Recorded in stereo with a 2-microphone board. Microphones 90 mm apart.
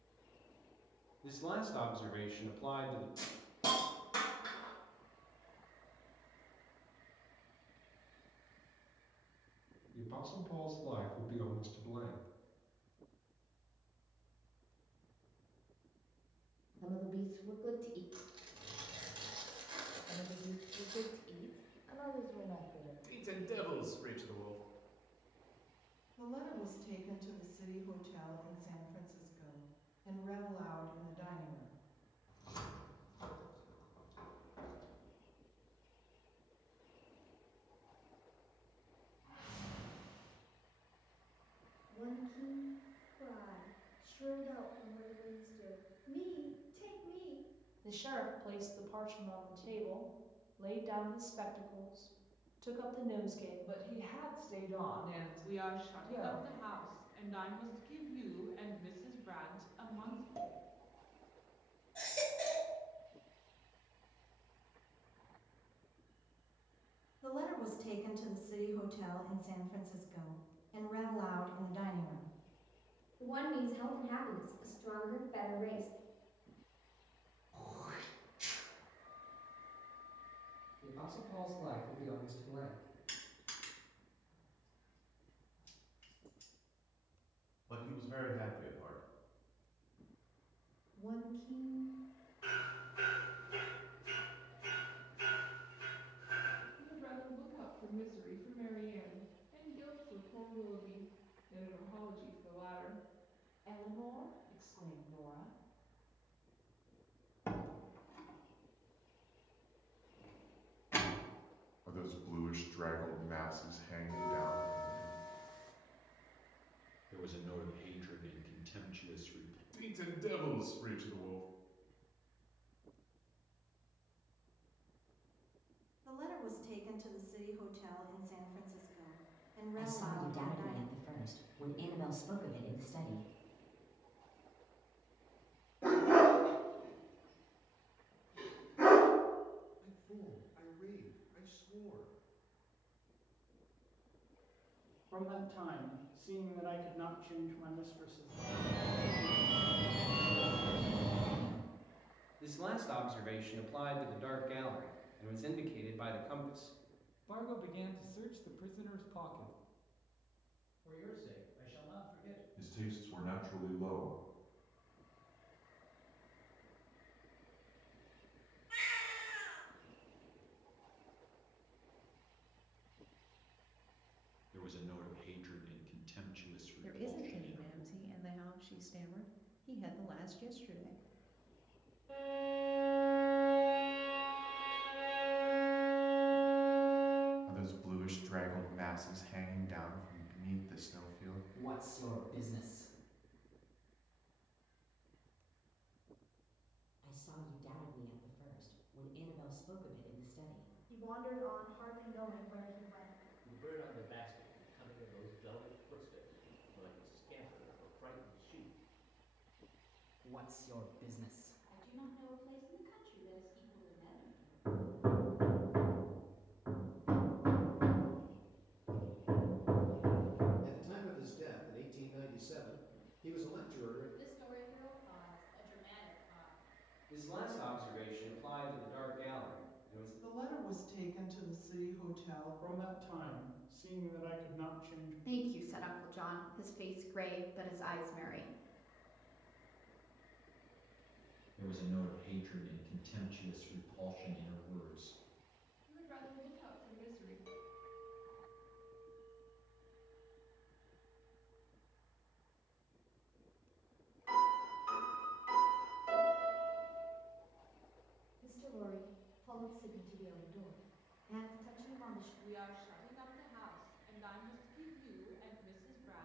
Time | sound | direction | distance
1.2 | a man speaking | 70° left (ahead or behind) | 0.7 m
3.2 | a hiss | 50° left (ahead or behind) | 0.9 m
9.9 | a man speaking | 70° left (ahead or behind) | 1.3 m
16.8 | a woman speaking | 40° right (ahead or behind) | 0.7 m
18.1 | tearing paper | 65° right (ahead or behind) | 0.6 m
20.1 | a woman speaking | 15° left (ahead or behind) | 0.6 m
23.0 | a man speaking | 40° left (ahead or behind) | 0.7 m
26.2 | a woman speaking | 50° left (ahead or behind) | 0.9 m
32.3 | a cupboard door | 50° left (ahead or behind) | 0.5 m
39.2 | a whoosh | 60° left (ahead or behind) | 1.2 m
41.9 | a woman speaking | 75° left (ahead or behind) | 1.9 m
47.8 | a woman speaking | 45° right (ahead or behind) | 0.8 m
53.6 | a woman speaking | 70° left (ahead or behind) | 1.4 m
55.4 | a woman speaking | centre (ahead or behind) | 0.8 m
60.4 | a pop | 35° right (ahead or behind) | 0.8 m
62.0 | a baby crying | 10° left (ahead or behind) | 1.0 m
67.2 | a woman speaking | 80° left | 1.0 m
73.2 | a woman speaking | 80° left | 1.6 m
77.5 | throat clearing | 5° right (ahead or behind) | 1.6 m
79.0 | a flute | 30° left (ahead or behind) | 1.3 m
80.8 | a man speaking | 70° left (ahead or behind) | 1.7 m
83.1 | crushing | 25° left (ahead or behind) | 1.7 m
87.7 | a man speaking | 50° left (ahead or behind) | 1.7 m
91.0 | a woman speaking | 40° left (ahead or behind) | 1.4 m
92.4 | hammering | 60° left (ahead or behind) | 2 m
96.8 | a woman speaking | 60° left (ahead or behind) | 0.8 m
103.7 | a woman speaking | 65° left (ahead or behind) | 1.3 m
107.5 | a door slam | 25° left (ahead or behind) | 0.6 m
111.9 | a man speaking | 25° left (ahead or behind) | 0.7 m
114.1 | a bell | 55° left (ahead or behind) | 0.5 m
117.1 | a man speaking | 25° right (ahead or behind) | 0.8 m
119.7 | a man speaking | 45° left (ahead or behind) | 1.0 m
126.0 | a woman speaking | 30° right (ahead or behind) | 0.9 m
129.8 | a woman speaking | 40° left (ahead or behind) | 1.1 m
135.8 | a dog barking | 20° left (ahead or behind) | 1.0 m
139.8 | a man speaking | 25° left (ahead or behind) | 0.9 m
145.1 | a man speaking | 30° right (ahead or behind) | 0.8 m
148.3 | a phone ringing | 55° left (ahead or behind) | 1.1 m
152.4 | a man speaking | 10° right (ahead or behind) | 0.8 m
157.3 | a man speaking | 75° left (ahead or behind) | 0.6 m
160.8 | a man speaking | 35° left (ahead or behind) | 1.4 m
162.6 | a man speaking | 75° left (ahead or behind) | 0.9 m
168.7 | a baby crying | 15° left (ahead or behind) | 1.0 m
174.5 | a man speaking | 5° right (ahead or behind) | 0.8 m
176.8 | a woman speaking | centre (ahead or behind) | 0.6 m
182.1 | a violin | 10° left (ahead or behind) | 1.2 m
187.5 | a man speaking | 5° right (ahead or behind) | 0.8 m
191.6 | a man speaking | 70° left (ahead or behind) | 0.9 m
197.0 | a woman speaking | 65° left (ahead or behind) | 1.2 m
200.9 | a woman speaking | 50° left (ahead or behind) | 1.7 m
203.4 | a man speaking | 85° left | 1.9 m
210.2 | a man speaking | 25° right (ahead or behind) | 0.6 m
211.7 | a woman speaking | 75° left (ahead or behind) | 2.0 m
214.7 | hammering | 25° right (ahead or behind) | 0.6 m
220.6 | a man speaking | 70° left (ahead or behind) | 1.6 m
224.2 | a woman speaking | 55° left (ahead or behind) | 1.4 m
227.1 | a man speaking | 60° left (ahead or behind) | 2 m
230.2 | a woman speaking | 80° left | 1.4 m
232.6 | a man speaking | 45° right (ahead or behind) | 0.9 m
235.2 | a woman speaking | 30° left (ahead or behind) | 0.7 m
241.6 | a man speaking | 70° left (ahead or behind) | 1.2 m
245.9 | a woman speaking | 5° left (ahead or behind) | 1.1 m
247.5 | a clink | 25° left (ahead or behind) | 1.2 m
254.3 | a piano | 25° right (ahead or behind) | 1.3 m
258.4 | a woman speaking | 15° left (ahead or behind) | 0.9 m
262.4 | a woman speaking | 40° right (ahead or behind) | 0.8 m